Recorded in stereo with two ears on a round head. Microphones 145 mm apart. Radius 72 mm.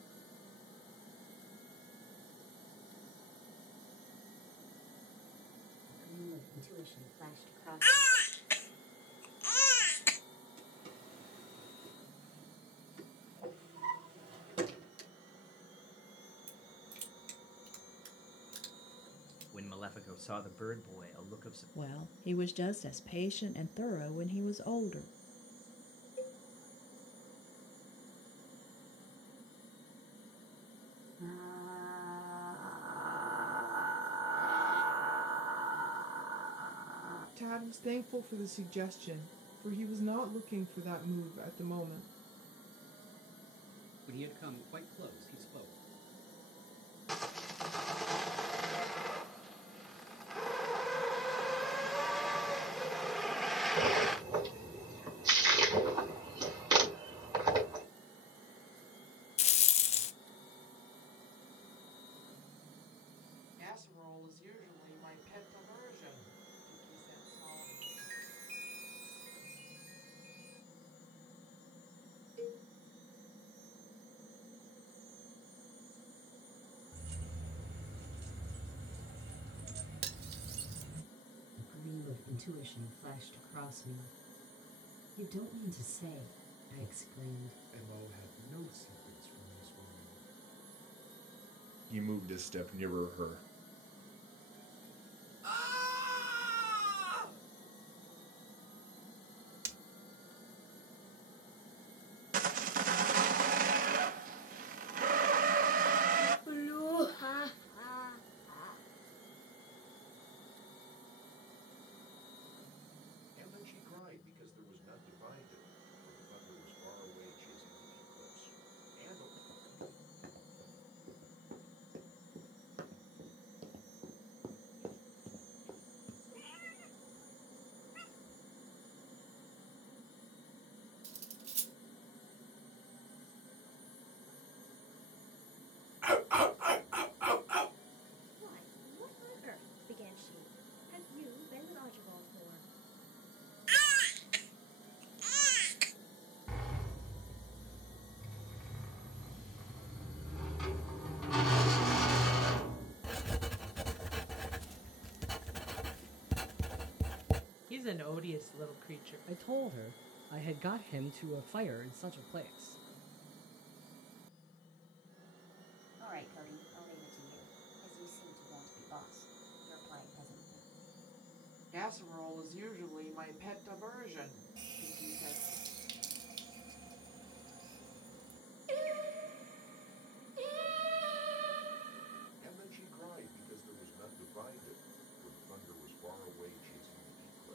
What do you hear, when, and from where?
5.9 s a woman speaking: 20° right (ahead or behind), 4.5 m; by 8.2 s 5° right (ahead or behind), 2.5 m
7.8 s a baby crying: 15° left (ahead or behind), 0.8 m
10.6 s a drawer: 35° right (ahead or behind), 3.5 m
16.5 s crushing: 65° right (ahead or behind), 5 m
19.5 s a man speaking: 5° left (ahead or behind), 1.2 m
21.8 s a woman speaking: 50° left (ahead or behind), 0.7 m
26.2 s a cowbell: 40° left (ahead or behind), 0.6 m
31.2 s frying: 25° right (ahead or behind), 4 m
37.4 s a woman speaking: 50° right (ahead or behind), 1.0 m
44.1 s a man speaking: 70° right (ahead or behind), 1.3 m
47.1 s sawing: centre (ahead or behind), 0.7 m
53.8 s a splash: 25° right (ahead or behind), 5 m
59.4 s a rattle: 45° left (ahead or behind), 0.6 m
63.6 s a woman speaking: 65° right (ahead or behind), 5 m
67.2 s a chime: 55° right (ahead or behind), 3 m
72.4 s a cowbell: 40° right (ahead or behind), 3.5 m
76.9 s keys jangling: 80° right, 2 m
80.0 s cutlery clinking: 75° right (ahead or behind), 0.8 m
81.6 s a woman speaking: 70° right (ahead or behind), 3.5 m
87.7 s a man speaking: 75° right (ahead or behind), 2.5 m
91.9 s a man speaking: 45° right (ahead or behind), 1.3 m
95.4 s a scream: 20° right (ahead or behind), 5 m
99.7 s breaking glass: 15° right (ahead or behind), 1.3 m
102.3 s sawing: 60° right (ahead or behind), 0.8 m
106.5 s laughter: 25° left (ahead or behind), 1.4 m
113.3 s a man speaking: 35° right (ahead or behind), 4 m
119.4 s running footsteps: 70° right (ahead or behind), 4 m; by 126.2 s 25° left (ahead or behind), 1.3 m
126.3 s a cat meowing: 10° left (ahead or behind), 2 m
131.0 s cutlery clinking: 45° right (ahead or behind), 1.4 m
136.0 s a dog barking: 10° right (ahead or behind), 3.5 m
138.4 s a woman speaking: 60° right (ahead or behind), 1.4 m
143.7 s a baby crying: 70° right (ahead or behind), 0.7 m
146.5 s a sliding door: centre (ahead or behind), 2.5 m
153.0 s writing: centre (ahead or behind), 0.6 m
157.7 s a woman speaking: 5° right (ahead or behind), 1.4 m
159.3 s a man speaking: 55° right (ahead or behind), 0.5 m
166.0 s a woman speaking: 20° right (ahead or behind), 5 m
171.7 s a woman speaking: 10° right (ahead or behind), 3 m
174.6 s a running tap: 30° right (ahead or behind), 0.7 m
178.7 s singing: 50° right (ahead or behind), 1.1 m
182.4 s a man speaking: 20° right (ahead or behind), 3.5 m